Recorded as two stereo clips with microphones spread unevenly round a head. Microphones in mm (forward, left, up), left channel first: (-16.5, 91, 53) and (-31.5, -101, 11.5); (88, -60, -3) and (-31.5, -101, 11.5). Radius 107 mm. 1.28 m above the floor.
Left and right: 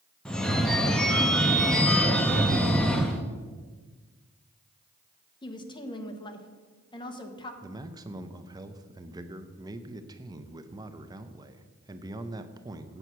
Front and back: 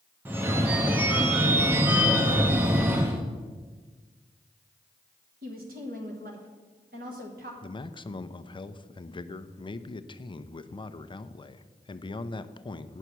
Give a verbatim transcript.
He was tingling with life, and also talk. The maximum of health and vigor may be attained with moderate outlay, and beyond that point,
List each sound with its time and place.
0.2 s a phone ringing: 150° left, 0.6 m
5.4 s a woman speaking: 155° left, 1.2 m
7.6 s a man speaking: 30° right, 0.6 m